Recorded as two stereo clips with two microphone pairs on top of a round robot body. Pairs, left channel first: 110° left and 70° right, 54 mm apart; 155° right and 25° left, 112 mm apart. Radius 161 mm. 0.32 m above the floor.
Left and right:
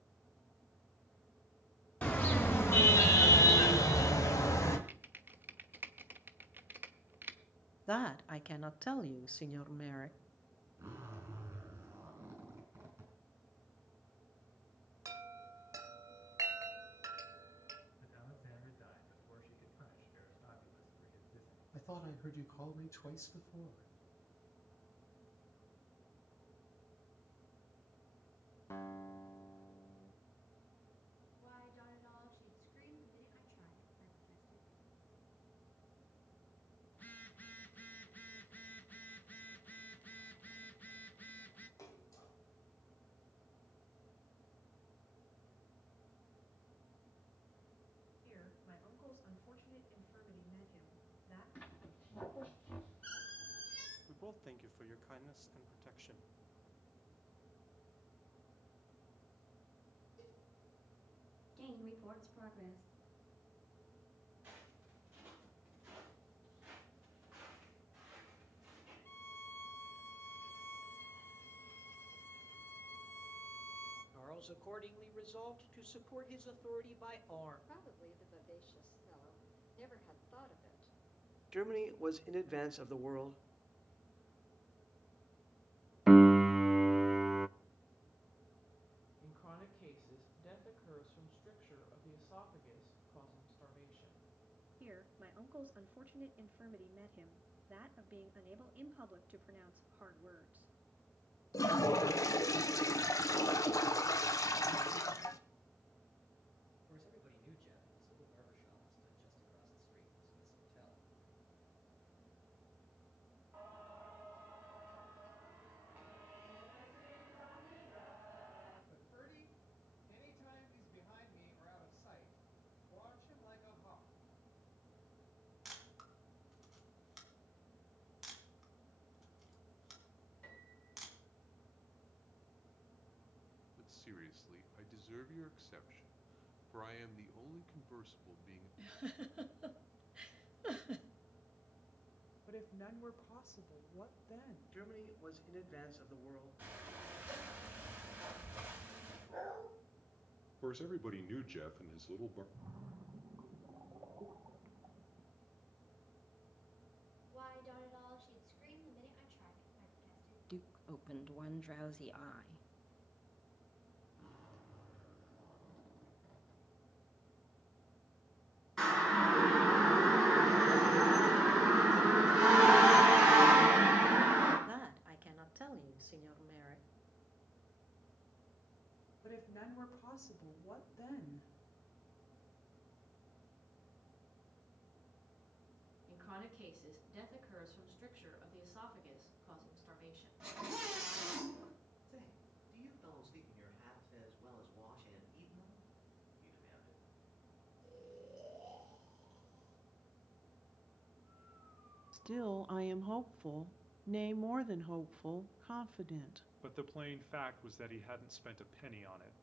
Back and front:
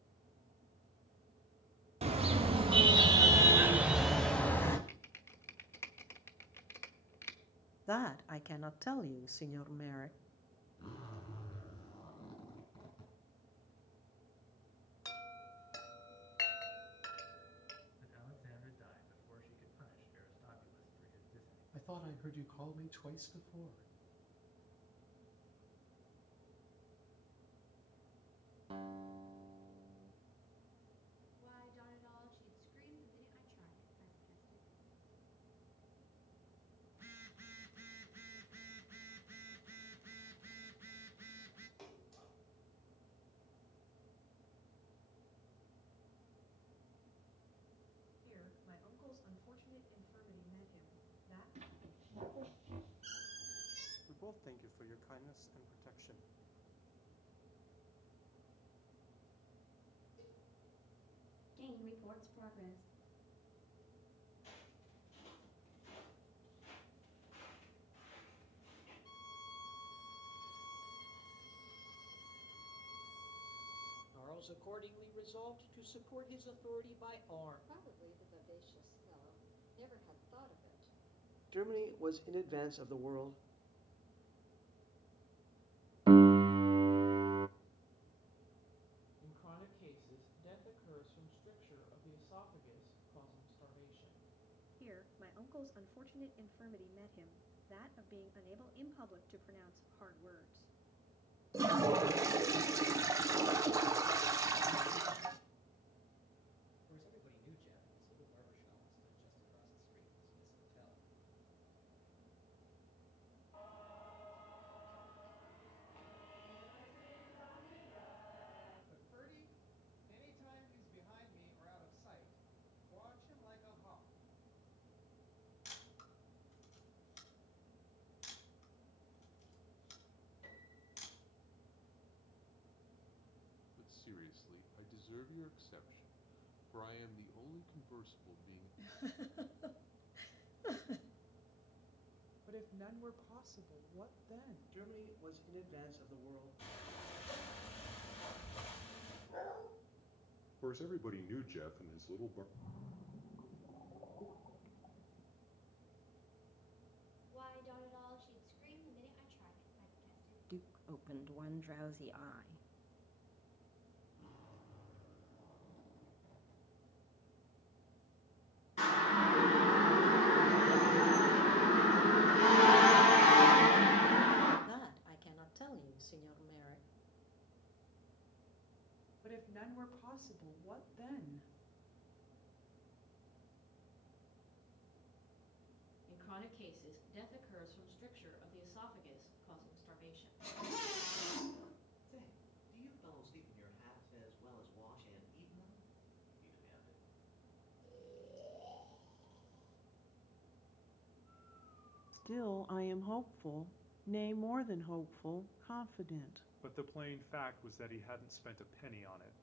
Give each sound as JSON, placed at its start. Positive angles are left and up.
{"t": 2.0, "sound": "a car horn", "azimuth_deg": 50, "distance_m": 2.0}
{"t": 4.9, "sound": "typing on a keyboard", "azimuth_deg": -95, "distance_m": 1.1}
{"t": 7.9, "sound": "a woman speaking", "azimuth_deg": 150, "distance_m": 1.0}
{"t": 10.8, "sound": "a zipper", "azimuth_deg": -115, "distance_m": 5.0}
{"t": 15.1, "sound": "a chime", "azimuth_deg": -95, "distance_m": 1.7}
{"t": 18.0, "sound": "a man speaking", "azimuth_deg": 120, "distance_m": 6.5}
{"t": 21.7, "sound": "a man speaking", "azimuth_deg": 130, "distance_m": 3.0}
{"t": 28.7, "sound": "a guitar", "azimuth_deg": 65, "distance_m": 0.9}
{"t": 31.4, "sound": "a woman speaking", "azimuth_deg": 145, "distance_m": 6.0}
{"t": 36.9, "sound": "a phone buzzing", "azimuth_deg": 70, "distance_m": 1.3}
{"t": 41.8, "sound": "a splash", "azimuth_deg": 115, "distance_m": 2.5}
{"t": 48.2, "sound": "a woman speaking", "azimuth_deg": 155, "distance_m": 4.5}
{"t": 51.5, "sound": "a squeak", "azimuth_deg": 45, "distance_m": 1.5}
{"t": 54.1, "sound": "a man speaking", "azimuth_deg": -155, "distance_m": 1.2}
{"t": 60.2, "sound": "a cowbell", "azimuth_deg": -155, "distance_m": 6.5}
{"t": 61.6, "sound": "a woman speaking", "azimuth_deg": -170, "distance_m": 5.0}
{"t": 64.4, "sound": "footsteps", "azimuth_deg": -135, "distance_m": 10.0}
{"t": 69.0, "sound": "a violin", "azimuth_deg": 150, "distance_m": 0.9}
{"t": 74.1, "sound": "a man speaking", "azimuth_deg": 175, "distance_m": 1.7}
{"t": 77.7, "sound": "a woman speaking", "azimuth_deg": 40, "distance_m": 2.5}
{"t": 81.5, "sound": "a man speaking", "azimuth_deg": 5, "distance_m": 1.2}
{"t": 86.1, "sound": "a piano", "azimuth_deg": 5, "distance_m": 0.5}
{"t": 89.2, "sound": "a woman speaking", "azimuth_deg": 180, "distance_m": 1.9}
{"t": 94.8, "sound": "a woman speaking", "azimuth_deg": -35, "distance_m": 1.1}
{"t": 101.5, "sound": "a toilet flushing", "azimuth_deg": 90, "distance_m": 0.5}
{"t": 106.9, "sound": "a man speaking", "azimuth_deg": -170, "distance_m": 7.5}
{"t": 113.5, "sound": "singing", "azimuth_deg": -140, "distance_m": 7.5}
{"t": 118.9, "sound": "a woman speaking", "azimuth_deg": 135, "distance_m": 2.5}
{"t": 125.7, "sound": "a camera shutter", "azimuth_deg": -160, "distance_m": 3.0}
{"t": 130.4, "sound": "a piano", "azimuth_deg": 175, "distance_m": 3.5}
{"t": 133.8, "sound": "a man speaking", "azimuth_deg": -155, "distance_m": 1.2}
{"t": 138.8, "sound": "a giggle", "azimuth_deg": -120, "distance_m": 1.5}
{"t": 142.5, "sound": "a woman speaking", "azimuth_deg": 75, "distance_m": 1.8}
{"t": 144.7, "sound": "a man speaking", "azimuth_deg": 40, "distance_m": 3.5}
{"t": 146.6, "sound": "breathing", "azimuth_deg": -130, "distance_m": 3.5}
{"t": 149.3, "sound": "a dog barking", "azimuth_deg": -165, "distance_m": 7.0}
{"t": 150.6, "sound": "a man speaking", "azimuth_deg": 180, "distance_m": 1.5}
{"t": 152.5, "sound": "a splash", "azimuth_deg": -125, "distance_m": 1.0}
{"t": 157.3, "sound": "a woman speaking", "azimuth_deg": -170, "distance_m": 9.0}
{"t": 160.5, "sound": "a woman speaking", "azimuth_deg": 40, "distance_m": 1.0}
{"t": 164.2, "sound": "a zipper", "azimuth_deg": -175, "distance_m": 3.5}
{"t": 168.8, "sound": "a siren", "azimuth_deg": -175, "distance_m": 5.0}
{"t": 174.7, "sound": "a woman speaking", "azimuth_deg": -120, "distance_m": 1.8}
{"t": 179.2, "sound": "a woman speaking", "azimuth_deg": 125, "distance_m": 3.0}
{"t": 186.1, "sound": "a woman speaking", "azimuth_deg": -145, "distance_m": 5.0}
{"t": 190.4, "sound": "a scream", "azimuth_deg": -145, "distance_m": 5.0}
{"t": 192.1, "sound": "a man speaking", "azimuth_deg": -145, "distance_m": 7.5}
{"t": 197.8, "sound": "snoring", "azimuth_deg": -150, "distance_m": 5.5}
{"t": 202.1, "sound": "a woman speaking", "azimuth_deg": -100, "distance_m": 0.8}
{"t": 206.6, "sound": "a man speaking", "azimuth_deg": -110, "distance_m": 1.2}